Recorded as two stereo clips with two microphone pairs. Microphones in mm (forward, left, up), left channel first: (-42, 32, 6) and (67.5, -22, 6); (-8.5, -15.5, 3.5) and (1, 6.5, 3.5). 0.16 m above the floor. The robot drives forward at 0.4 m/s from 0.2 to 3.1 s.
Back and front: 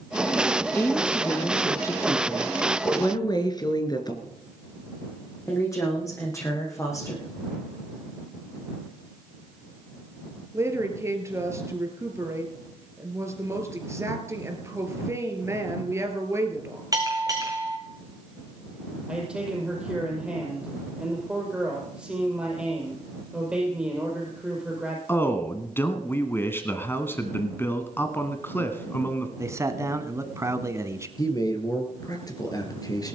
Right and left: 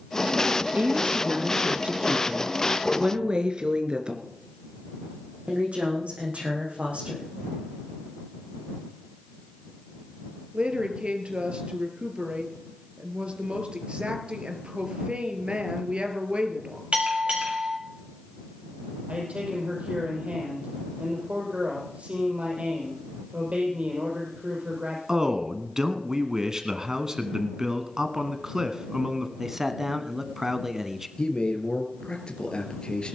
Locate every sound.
0.8 s a woman speaking: 80° left, 2.5 m; by 4.1 s 105° left, 2.5 m
5.5 s a woman speaking: 90° left, 8.5 m
10.5 s a woman speaking: 40° left, 3 m
16.9 s a bell: 35° left, 3.5 m
19.1 s a man speaking: 55° left, 5.5 m
25.1 s a man speaking: 100° left, 1.5 m
29.4 s a man speaking: 10° left, 1.2 m
31.2 s a man speaking: 150° right, 3 m